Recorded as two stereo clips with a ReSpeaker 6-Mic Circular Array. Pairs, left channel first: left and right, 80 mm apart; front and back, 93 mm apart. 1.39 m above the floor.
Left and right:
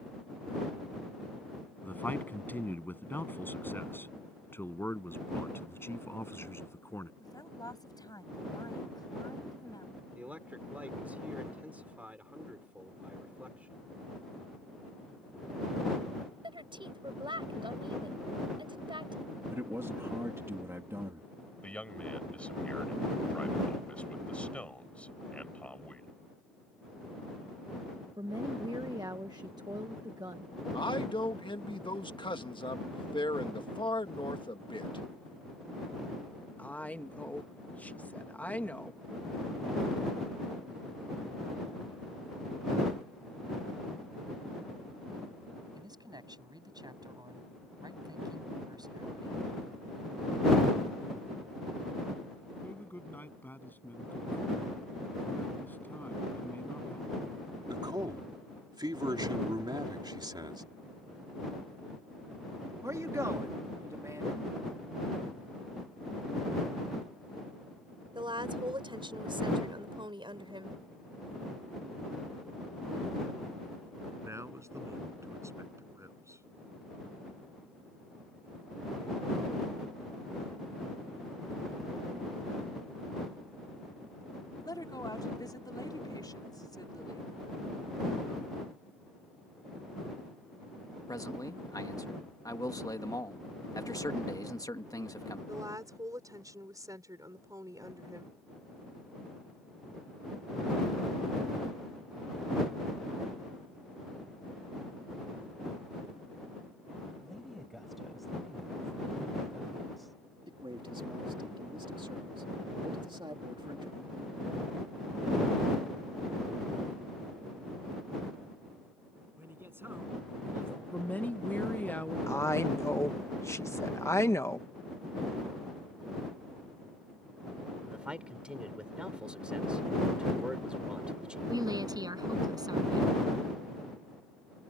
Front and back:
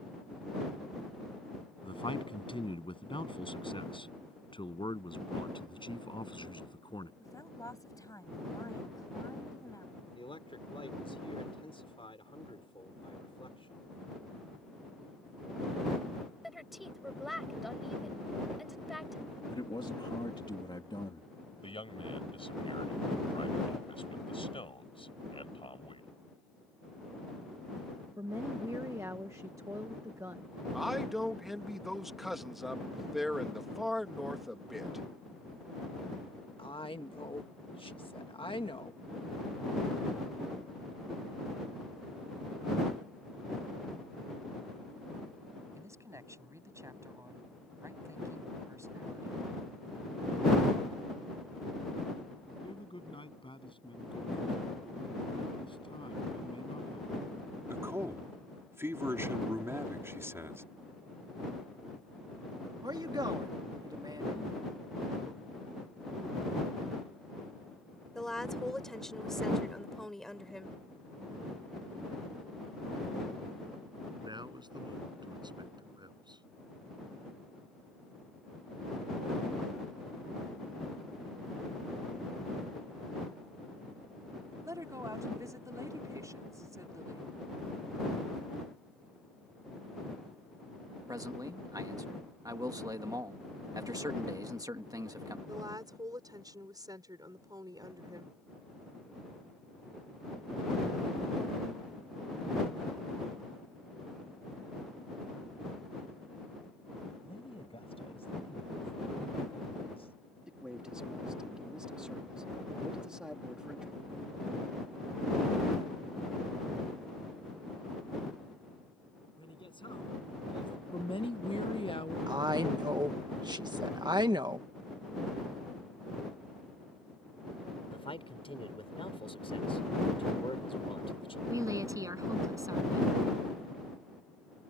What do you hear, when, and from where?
1.8 s a man speaking: 20° left; by 7.1 s 30° left
7.2 s a woman speaking: 50° left
10.2 s a man speaking: 20° right
16.4 s a woman speaking: 90° right
19.5 s a man speaking: 30° right
21.6 s a man speaking: 15° left
28.2 s a woman speaking: 125° right
30.7 s a man speaking: 90° left
36.6 s a woman speaking: 20° left
45.8 s a man speaking: 125° right
52.6 s a man speaking: 20° left
57.7 s a man speaking: 120° right
62.8 s a man speaking: 140° right
68.2 s a woman speaking: 85° right
74.2 s a man speaking: 145° right
84.7 s a woman speaking: 125° left
91.1 s a man speaking: 130° left
95.5 s a woman speaking: 135° right
107.2 s a woman speaking: straight ahead
110.5 s a man speaking: 100° right
119.4 s a man speaking: 30° right
120.9 s a woman speaking: 20° left
122.3 s a woman speaking: 140° left
127.9 s a man speaking: 15° right
131.5 s a woman speaking: 125° right